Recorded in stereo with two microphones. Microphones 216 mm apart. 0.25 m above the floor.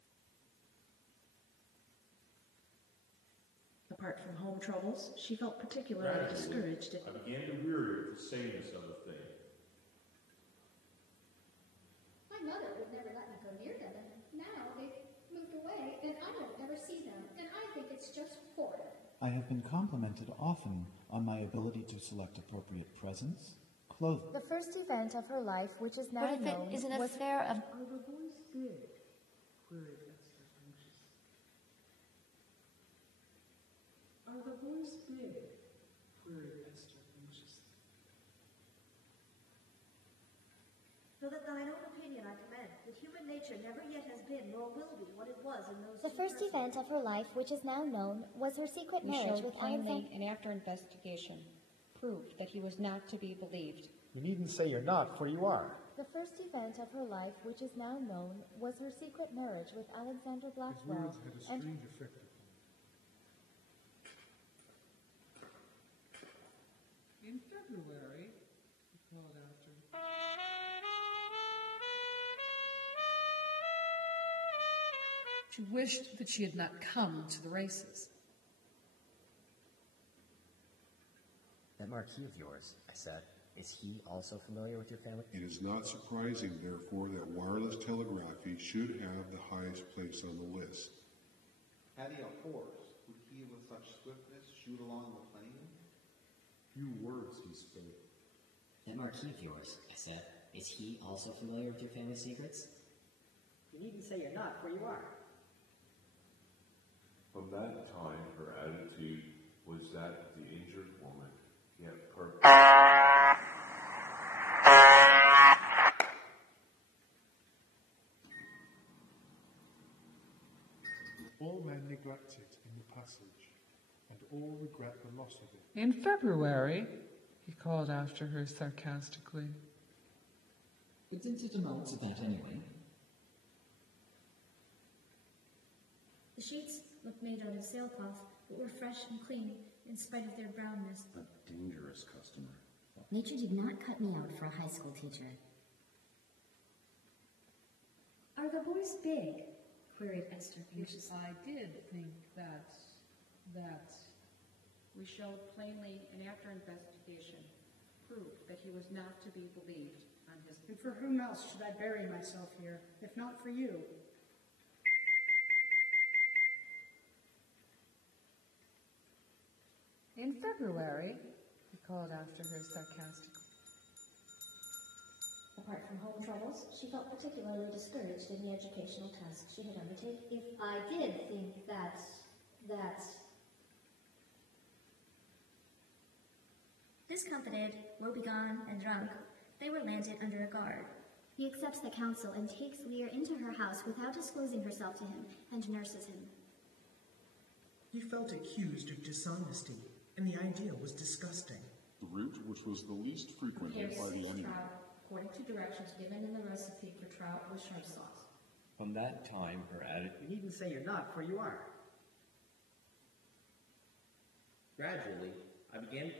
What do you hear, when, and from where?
3.9 s a woman speaking: 70° left (ahead or behind), 4 m
6.0 s a man speaking: 45° left (ahead or behind), 8.5 m
12.3 s a woman speaking: 45° right (ahead or behind), 8 m
19.2 s a man speaking: 35° left (ahead or behind), 1.3 m
24.3 s a woman speaking: 15° left (ahead or behind), 1.2 m
26.2 s a woman speaking: centre (ahead or behind), 1.7 m
27.7 s a woman speaking: 5° right (ahead or behind), 3.5 m
34.3 s a woman speaking: 60° right (ahead or behind), 9 m
41.2 s a woman speaking: 70° left (ahead or behind), 5.5 m
46.0 s a woman speaking: 20° right (ahead or behind), 1.0 m
49.0 s a woman speaking: 30° right (ahead or behind), 1.2 m
54.1 s a man speaking: 25° right (ahead or behind), 1.1 m
56.0 s a woman speaking: 20° left (ahead or behind), 1.1 m
60.7 s a man speaking: 60° left (ahead or behind), 3.5 m
64.0 s chopping: 45° right (ahead or behind), 8 m
67.2 s a woman speaking: 50° left (ahead or behind), 3 m
69.9 s a trumpet: 30° left (ahead or behind), 0.6 m
75.5 s a woman speaking: 45° right (ahead or behind), 1.4 m
81.8 s a man speaking: 15° left (ahead or behind), 1.0 m
85.3 s a man speaking: 40° right (ahead or behind), 1.9 m
92.0 s a man speaking: 5° left (ahead or behind), 7.5 m
96.8 s a man speaking: 20° left (ahead or behind), 3.5 m
98.9 s a man speaking: 30° left (ahead or behind), 3.5 m
103.7 s a man speaking: 80° left, 6 m
107.3 s a man speaking: 15° left (ahead or behind), 8 m
112.4 s a buzzer: 10° right (ahead or behind), 0.5 m
116.0 s a clap: 10° left (ahead or behind), 1.3 m
118.2 s a microwave: 15° left (ahead or behind), 2.0 m
121.4 s a man speaking: 35° left (ahead or behind), 2 m
125.8 s a woman speaking: 5° right (ahead or behind), 1.4 m
131.1 s a man speaking: 30° right (ahead or behind), 3.5 m
136.4 s a woman speaking: 60° right (ahead or behind), 4 m
141.1 s a man speaking: 70° left (ahead or behind), 3.5 m
143.1 s a woman speaking: 55° right (ahead or behind), 2.5 m
148.4 s a woman speaking: 40° left (ahead or behind), 3 m
150.8 s a woman speaking: 50° right (ahead or behind), 1.7 m
154.9 s a woman speaking: 70° left (ahead or behind), 4.5 m
160.7 s a man speaking: 55° left (ahead or behind), 5 m
164.8 s an alarm: 45° right (ahead or behind), 3.5 m
170.2 s a woman speaking: 15° right (ahead or behind), 1.8 m
172.4 s a bell: 75° left (ahead or behind), 2.5 m
175.6 s a woman speaking: 15° right (ahead or behind), 8 m
180.3 s a woman speaking: 60° left (ahead or behind), 8 m
187.1 s a woman speaking: 55° right (ahead or behind), 2.5 m
191.4 s a woman speaking: 65° left (ahead or behind), 3 m
197.9 s a woman speaking: 70° right (ahead or behind), 3.5 m
202.0 s a man speaking: 25° right (ahead or behind), 2 m
203.5 s a woman speaking: 55° right (ahead or behind), 9 m
208.8 s a man speaking: 40° right (ahead or behind), 1.8 m
210.2 s a man speaking: 65° left (ahead or behind), 3.5 m
214.8 s a man speaking: 50° left (ahead or behind), 3.5 m